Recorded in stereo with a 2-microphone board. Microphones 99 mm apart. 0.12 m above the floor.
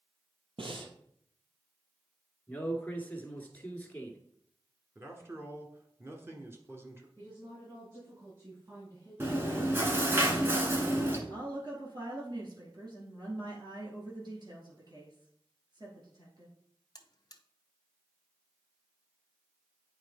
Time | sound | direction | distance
0.6 | breathing | 70° right (ahead or behind) | 1.2 m
2.5 | a man speaking | 20° left (ahead or behind) | 1.4 m
5.0 | a man speaking | 30° right (ahead or behind) | 1.5 m
7.2 | a woman speaking | 35° right (ahead or behind) | 5 m
9.2 | chewing | 25° right (ahead or behind) | 1.4 m
11.3 | a woman speaking | 55° right (ahead or behind) | 2 m
16.9 | a buzzer | 45° left (ahead or behind) | 0.7 m